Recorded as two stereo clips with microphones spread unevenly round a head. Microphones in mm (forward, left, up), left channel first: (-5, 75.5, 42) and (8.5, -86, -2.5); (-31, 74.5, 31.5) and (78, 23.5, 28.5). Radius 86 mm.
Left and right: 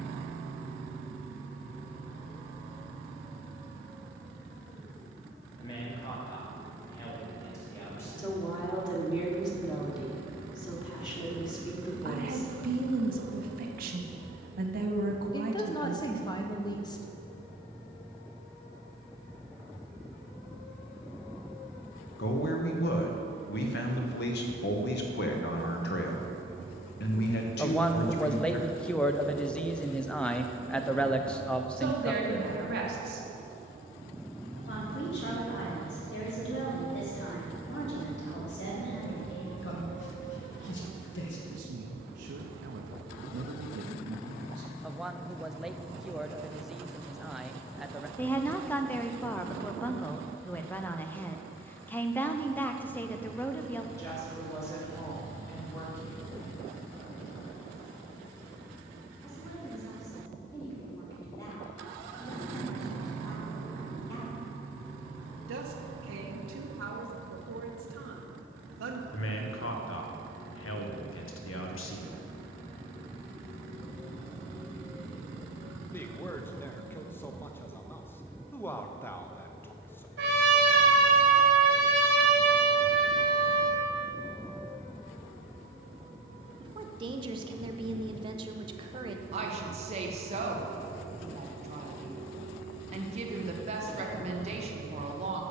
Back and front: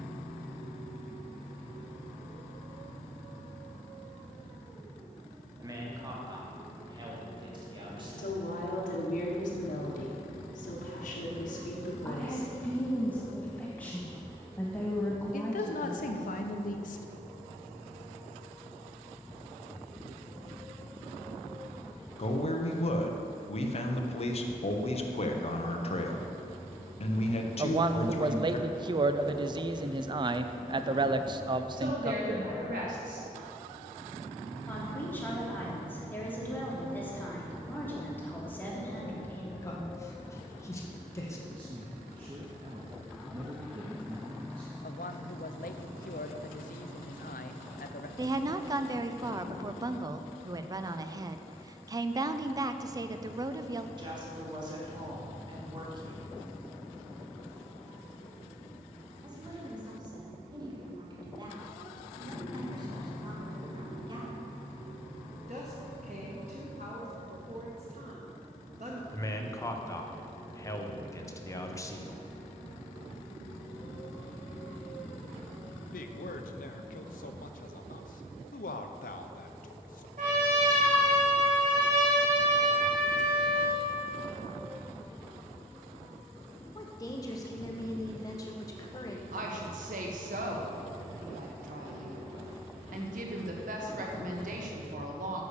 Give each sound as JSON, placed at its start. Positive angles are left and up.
{"t": 5.6, "sound": "a man speaking", "azimuth_deg": 35, "distance_m": 2.0}
{"t": 8.2, "sound": "a woman speaking", "azimuth_deg": 160, "distance_m": 1.4}
{"t": 12.1, "sound": "a woman speaking", "azimuth_deg": -125, "distance_m": 1.3}
{"t": 15.3, "sound": "a woman speaking", "azimuth_deg": 160, "distance_m": 1.0}
{"t": 22.2, "sound": "a man speaking", "azimuth_deg": 125, "distance_m": 1.3}
{"t": 27.6, "sound": "a man speaking", "azimuth_deg": 20, "distance_m": 0.5}
{"t": 31.8, "sound": "a woman speaking", "azimuth_deg": -55, "distance_m": 2.5}
{"t": 34.6, "sound": "a woman speaking", "azimuth_deg": 80, "distance_m": 3.0}
{"t": 39.6, "sound": "a man speaking", "azimuth_deg": 90, "distance_m": 1.7}
{"t": 41.5, "sound": "a man speaking", "azimuth_deg": -85, "distance_m": 0.9}
{"t": 44.8, "sound": "a man speaking", "azimuth_deg": 180, "distance_m": 0.5}
{"t": 48.2, "sound": "a woman speaking", "azimuth_deg": 30, "distance_m": 0.6}
{"t": 54.0, "sound": "a woman speaking", "azimuth_deg": 25, "distance_m": 3.0}
{"t": 59.2, "sound": "a woman speaking", "azimuth_deg": 25, "distance_m": 3.0}
{"t": 65.5, "sound": "a woman speaking", "azimuth_deg": -75, "distance_m": 1.2}
{"t": 69.1, "sound": "a man speaking", "azimuth_deg": 90, "distance_m": 1.4}
{"t": 75.9, "sound": "a man speaking", "azimuth_deg": 170, "distance_m": 0.7}
{"t": 80.2, "sound": "a trumpet", "azimuth_deg": -70, "distance_m": 3.0}
{"t": 86.6, "sound": "a woman speaking", "azimuth_deg": -155, "distance_m": 0.6}
{"t": 89.3, "sound": "a woman speaking", "azimuth_deg": -30, "distance_m": 1.6}